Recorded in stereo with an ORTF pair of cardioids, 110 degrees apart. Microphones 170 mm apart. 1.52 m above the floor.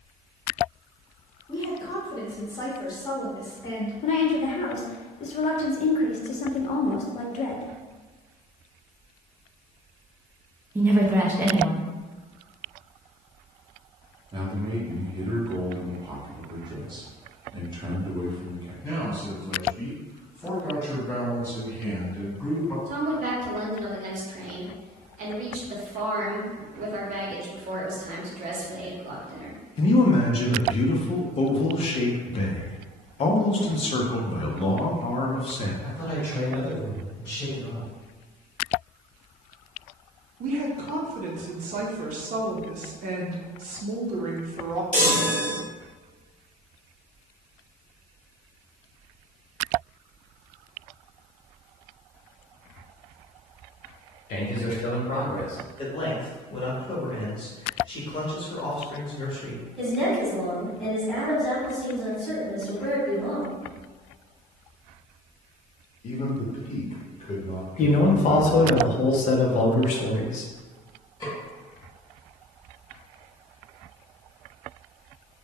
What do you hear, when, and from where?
1.5 s a woman speaking: 20° left, 0.9 m
4.0 s a woman speaking: 45° left, 0.6 m
10.8 s a woman speaking: 10° right, 0.5 m
14.3 s a man speaking: 25° right, 0.8 m
18.8 s a man speaking: 15° left, 1.4 m
22.9 s a woman speaking: 50° right, 0.8 m
29.8 s a man speaking: 40° left, 0.5 m
35.8 s a man speaking: 20° left, 1.4 m
40.4 s a woman speaking: 50° right, 0.7 m
44.9 s a chime: 10° left, 1.0 m
54.3 s a man speaking: 55° left, 0.9 m
55.8 s a man speaking: 35° left, 0.9 m
59.8 s a woman speaking: 5° left, 1.3 m
66.0 s a man speaking: 40° left, 0.8 m
67.8 s a man speaking: 45° left, 0.5 m
71.2 s a snare drum: 20° left, 0.8 m